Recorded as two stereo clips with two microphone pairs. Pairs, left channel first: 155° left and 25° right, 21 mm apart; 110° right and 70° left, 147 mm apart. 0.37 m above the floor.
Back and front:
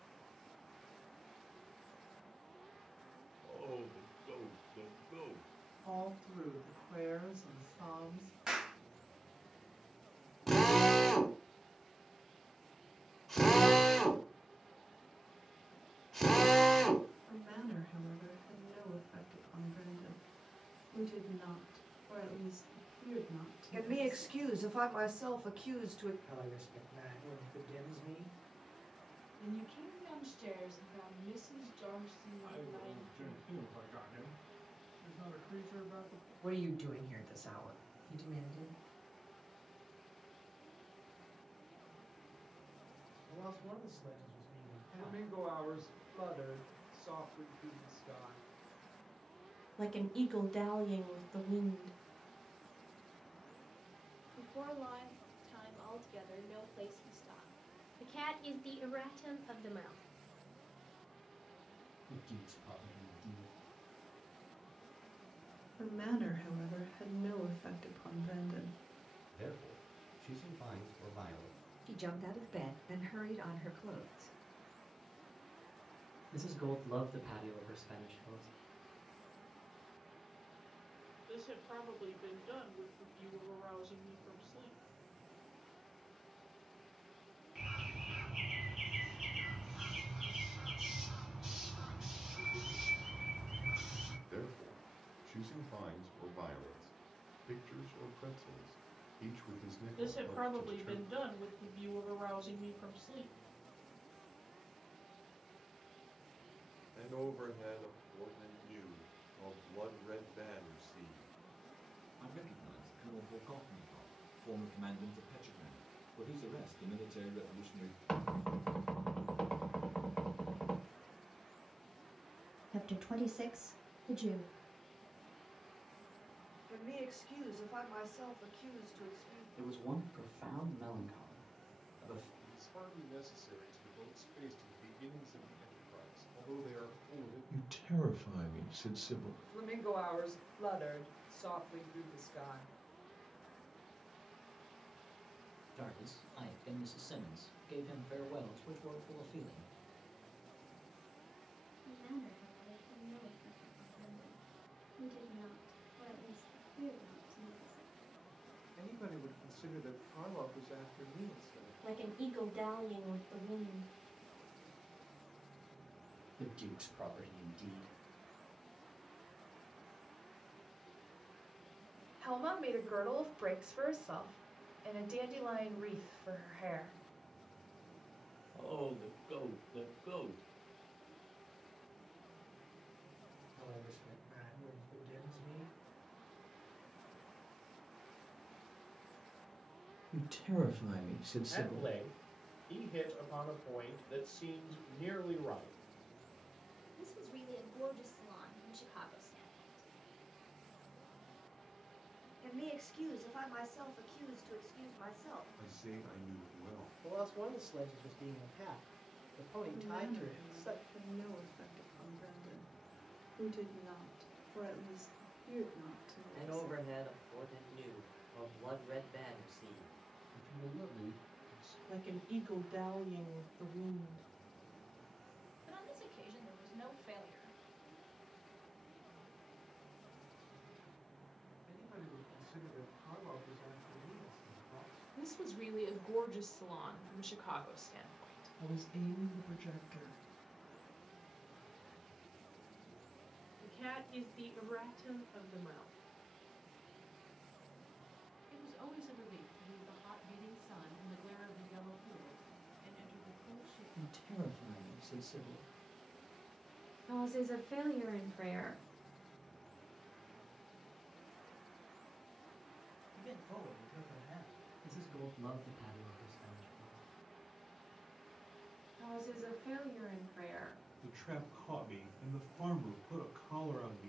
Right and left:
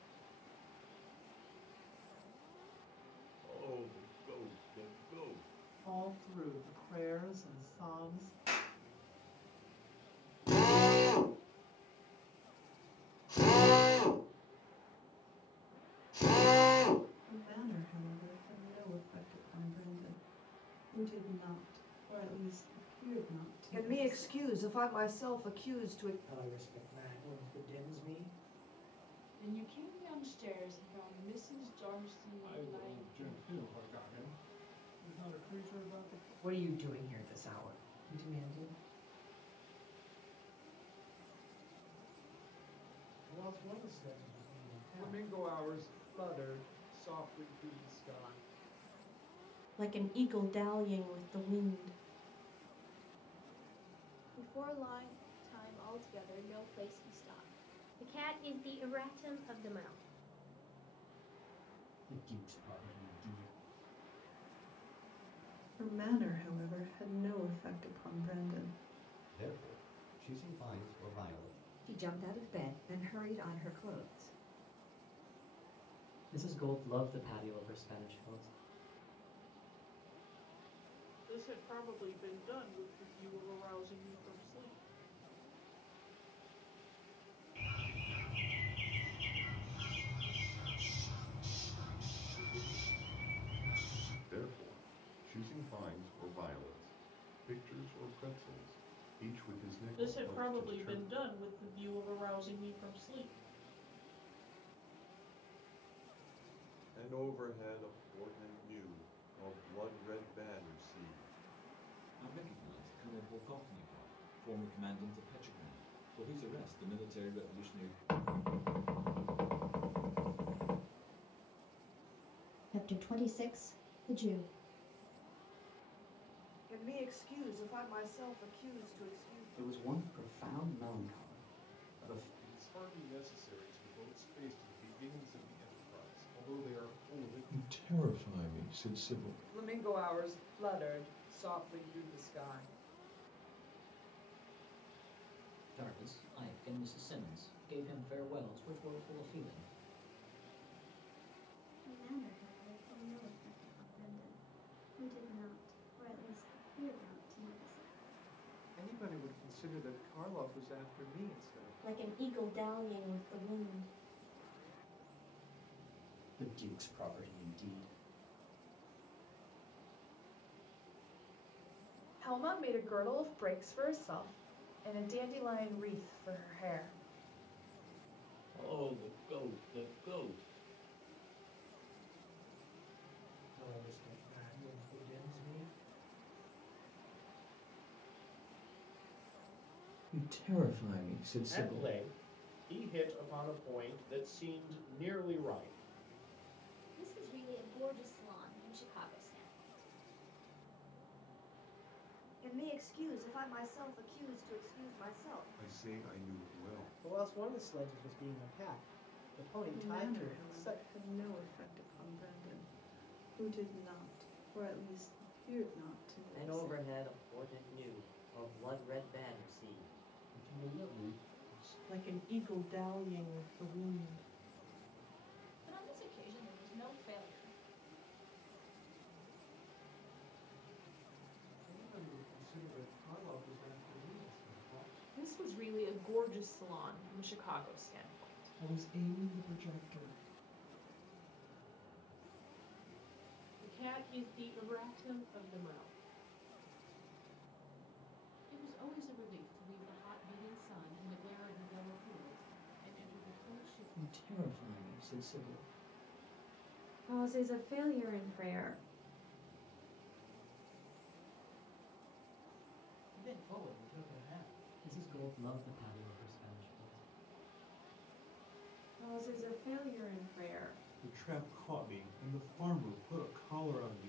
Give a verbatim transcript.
Oh, go, go, go. All through the prayers and psalms. Her manner, however, had no effect upon Brandon, who did not, or at least appeared not to. And me excuse if I myself accuse to it. How I respect that who condemns me. Then you came downstairs and found Missus Darcy lying. I was drinking if I got in. There's not a creature about the... What are you doing here at this hour? He demanded. Who else one of the sledges was being in Flamingo hours fluttered softly through the sky. Like an eagle dallying with the wind. Before a long time altogether, no place he stopped. The cat is the erratum of the mouth. What deeds Papa you do? Her manner, however, had no effect upon Brandon. Therefore, choosing vines or violet, she jumped out of bed and hurried on her clothes. Missus Gold loved the patio of her Spanish house. This had probably been done with the view of arousing me from sleep. Therefore, choosing vines or violets, pictures or pretzels, each with his nickel. This had probably been done with the view of arousing me from sleep. And overhead a portent new, a blood-red banner see. I recognize Colonel Volkovnikov, former commandant of Petrograd. For his arrest, the military revolutionary... Chapter twenty-six, The Jew. And me excuse if I myself accuse to excuse... There was one profound melancholy of a... It is hardly necessary to devote space to the beginnings of the enterprise, although they are full of it. You terrify me, said Sybil. Flamingo hours fluttered softly through the sky. Jarvis, Ike, and Missus Simmons gave him farewells which were full of feeling. Her manner, however, had no effect upon Brandon, who did not, or at least appeared not to notice it. Anybody would consider that Karlov was after me instead of... Like an eagle dallying with the wind. The Duke's property indeed. Helma made a girdle of bricks for herself and a dandelion wreath for her hair. Oh, the goat, the goat. How I respect that who condemns me. You terrify me, said Sybil. At length, he hit upon a point that seemed nearly right. This was really a gorgeous salon from a Chicago standpoint. And me excuse if I myself accuse to excuse myself. I say I knew it well. Well, else one of the sledges was being attacked. The pony the tied manner, to it, however, had no effect upon Brandon, who did not, or at least appeared not to notice. And overhead a portent new, a blood-red banner see. But you will let me... Like an eagle dallying with the wind. But on this occasion there was no failure. Anybody would consider that Karlov was after me instead of Fox. This was really a gorgeous salon from a Chicago standpoint. I was aiming the projector. The cat is the erratum of the mouth. It was always a relief to leave the hot beating sun and the glare of the yellow fields and enter the cool shade. You terrify me, said Sybil. Causes a failure in prayer. He bent forward and took her hand. Missus Gold loved the patio of her Spanish house. Causes a failure in prayer. The trap caught me, and the farmer put a collar on me.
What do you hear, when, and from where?
3.4 s a man speaking: 45° left, 0.8 m
5.8 s a woman speaking: 30° right, 2 m
8.5 s a clap: 35° left, 1.5 m
10.5 s a drill: 140° right, 1.2 m
17.3 s a woman speaking: 30° left, 2.5 m
23.7 s a woman speaking: 35° right, 1.5 m
26.3 s a man speaking: 25° left, 2.0 m
29.4 s a woman speaking: 25° left, 1.8 m
32.4 s a man speaking: 25° left, 2.5 m
36.4 s a woman speaking: 65° left, 2 m
43.3 s a man speaking: 70° left, 2 m
44.9 s a woman speaking: 30° right, 1.0 m
49.8 s a woman speaking: 170° left, 0.9 m
54.4 s a woman speaking: 65° right, 0.9 m
58.0 s a woman speaking: 140° left, 0.9 m
62.1 s a man speaking: 35° left, 3 m
65.8 s a woman speaking: 140° left, 1.1 m
69.3 s a man speaking: 135° right, 1.4 m
71.9 s a woman speaking: 60° left, 1.0 m
76.3 s a man speaking: 75° right, 1.4 m
81.3 s a woman speaking: 75° right, 0.9 m
87.5 s a bird: 45° left, 2.5 m
94.3 s a man speaking: 5° left, 0.9 m
100.0 s a woman speaking: 25° left, 1.6 m
107.0 s a man speaking: 100° right, 1.0 m
112.2 s a man speaking: 40° left, 2.5 m
118.1 s knocking: straight behind, 0.7 m
122.7 s a woman speaking: 80° right, 1.0 m
126.7 s a woman speaking: 140° right, 1.1 m
129.6 s a man speaking: 5° left, 1.9 m
132.4 s a man speaking: 140° right, 1.4 m
137.5 s a man speaking: 60° left, 0.9 m
139.4 s a woman speaking: 155° left, 1.1 m
145.8 s a man speaking: 75° left, 1.2 m
151.8 s a woman speaking: 25° right, 2.0 m
158.8 s a man speaking: 175° left, 0.8 m
161.8 s a woman speaking: 5° right, 1.7 m
166.4 s a man speaking: 10° left, 1.6 m
172.2 s a woman speaking: 45° right, 1.1 m
178.5 s a man speaking: 90° left, 1.2 m
183.6 s a man speaking: 35° left, 2.5 m
190.1 s a man speaking: 40° left, 0.8 m
191.5 s a man speaking: 160° left, 1.2 m
197.0 s a woman speaking: 75° left, 1.7 m
202.4 s a woman speaking: 155° right, 1.1 m
205.6 s a man speaking: 25° right, 0.9 m
207.0 s a man speaking: 60° right, 0.9 m
209.7 s a woman speaking: 45° right, 1.1 m
216.3 s a man speaking: 90° right, 1.1 m
220.3 s a man speaking: 45° left, 1.5 m
221.9 s a woman speaking: 5° right, 1.2 m
225.7 s a woman speaking: 60° right, 1.2 m
231.7 s a man speaking: 30° left, 2.5 m
235.2 s a woman speaking: 135° left, 0.8 m
238.6 s a woman speaking: 120° left, 2 m
243.6 s a woman speaking: 90° left, 1.1 m
248.5 s a woman speaking: 25° left, 2.5 m
253.9 s a man speaking: 80° left, 1.0 m
257.1 s a woman speaking: 105° left, 1.0 m
263.2 s a man speaking: 70° left, 2 m
264.8 s a man speaking: 50° left, 2.5 m
269.0 s a woman speaking: 35° left, 2 m
271.0 s a man speaking: 15° left, 1.7 m